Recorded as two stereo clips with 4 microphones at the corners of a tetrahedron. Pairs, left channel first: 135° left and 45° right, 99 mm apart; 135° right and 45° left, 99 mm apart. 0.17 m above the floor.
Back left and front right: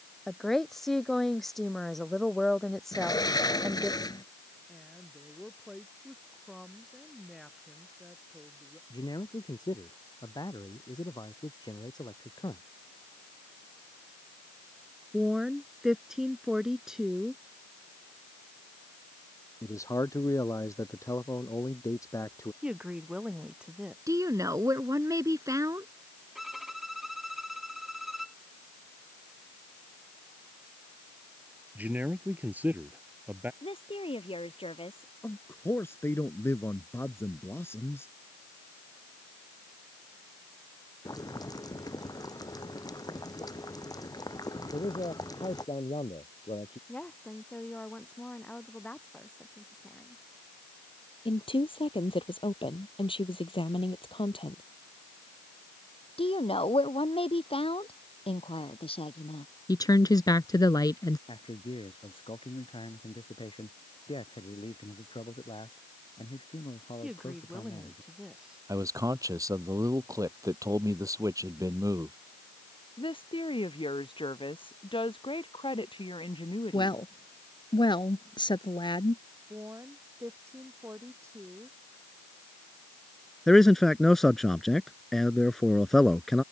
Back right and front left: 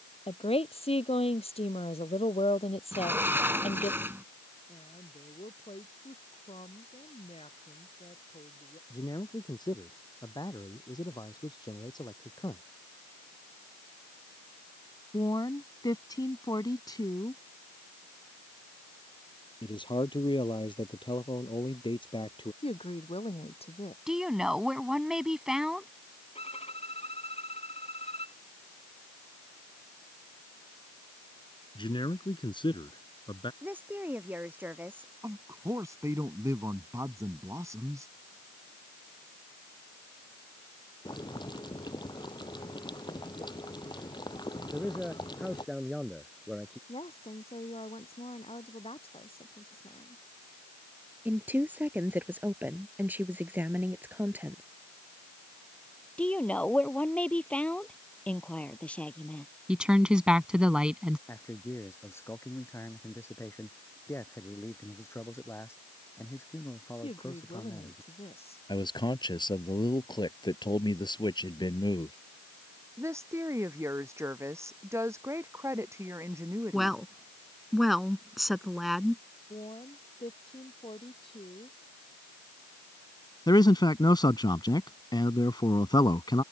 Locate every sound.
0.3 s a woman speaking: 140° right
2.9 s a sliding door: 105° left
4.7 s a woman speaking: 135° right
8.9 s a man speaking: straight behind
15.1 s a woman speaking: 125° right
19.6 s a man speaking: 170° right
22.6 s a woman speaking: 125° right
24.1 s a woman speaking: 35° right
26.4 s a violin: 135° right
31.8 s a man speaking: 115° right
33.6 s a woman speaking: 115° left
35.2 s a man speaking: 85° left
41.0 s boiling: 175° right
44.6 s a man speaking: 135° left
46.9 s a woman speaking: 150° right
51.2 s a woman speaking: 115° left
56.2 s a woman speaking: 150° left
59.7 s a woman speaking: 120° left
61.3 s a man speaking: 160° left
67.0 s a woman speaking: 130° right
68.7 s a man speaking: 95° right
73.0 s a woman speaking: 105° left
76.7 s a woman speaking: 135° left
79.5 s a woman speaking: 105° right
83.5 s a man speaking: 140° right